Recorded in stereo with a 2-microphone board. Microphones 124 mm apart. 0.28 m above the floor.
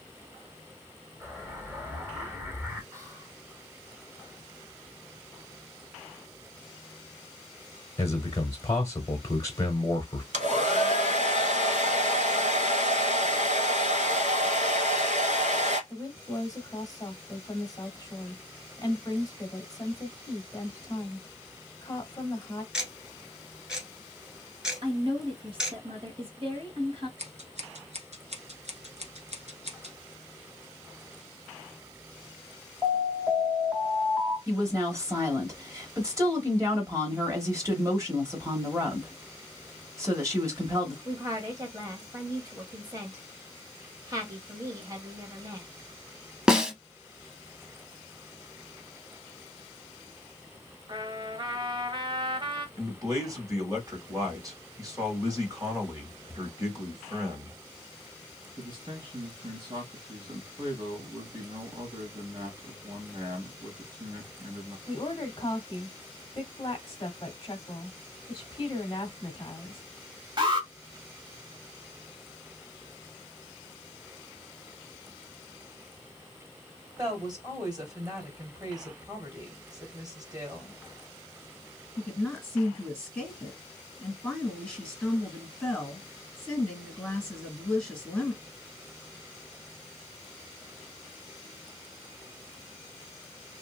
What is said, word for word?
As it becomes possible to expend more for The wind blows across softly from the south shore and brings with it sense of heat and time, caught from the hot. I know that your stepmother is very uncomfortable. He was now silent, but still looking down upon her as he stood motionless upon the rug, so that she was compelled to... We parted at last by mutual consent. Happy for me had we never met. In the blaze of the electric light, he saw Lizzie Connolly, her giggly friend. The distinction between Socrates and Plato would be no other than that of one man with a tunic and a... We ordered coffee, thick black stuff like truffle, which Peter anathematized. Belle was always a fanatic in praise of poverty, said Missus Dale. He could not seem to escape it, and finally she stumbled and fell, sending the glasses of delicious lemon.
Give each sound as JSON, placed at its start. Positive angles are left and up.
{"t": 1.2, "sound": "an explosion", "side_deg": -10, "distance_m": 1.3}
{"t": 2.9, "sound": "whispering", "side_deg": -25, "distance_m": 1.8}
{"t": 8.0, "sound": "a man speaking", "side_deg": 25, "distance_m": 1.1}
{"t": 10.3, "sound": "a hair dryer", "side_deg": -75, "distance_m": 0.9}
{"t": 15.9, "sound": "a woman speaking", "side_deg": 30, "distance_m": 1.1}
{"t": 22.7, "sound": "ticking", "side_deg": -5, "distance_m": 1.1}
{"t": 24.8, "sound": "a woman speaking", "side_deg": -50, "distance_m": 1.4}
{"t": 27.2, "sound": "scissors", "side_deg": -60, "distance_m": 0.9}
{"t": 32.8, "sound": "an alarm", "side_deg": -15, "distance_m": 2.5}
{"t": 34.5, "sound": "a woman speaking", "side_deg": -25, "distance_m": 1.1}
{"t": 41.0, "sound": "a woman speaking", "side_deg": -30, "distance_m": 1.4}
{"t": 46.5, "sound": "a snare drum", "side_deg": -5, "distance_m": 0.6}
{"t": 50.9, "sound": "a trumpet", "side_deg": -40, "distance_m": 0.6}
{"t": 52.8, "sound": "a man speaking", "side_deg": -30, "distance_m": 1.5}
{"t": 58.6, "sound": "a man speaking", "side_deg": -40, "distance_m": 1.5}
{"t": 64.9, "sound": "a woman speaking", "side_deg": 30, "distance_m": 1.1}
{"t": 70.4, "sound": "an alarm", "side_deg": -35, "distance_m": 1.3}
{"t": 77.0, "sound": "a woman speaking", "side_deg": -30, "distance_m": 1.9}
{"t": 82.0, "sound": "a woman speaking", "side_deg": 0, "distance_m": 1.7}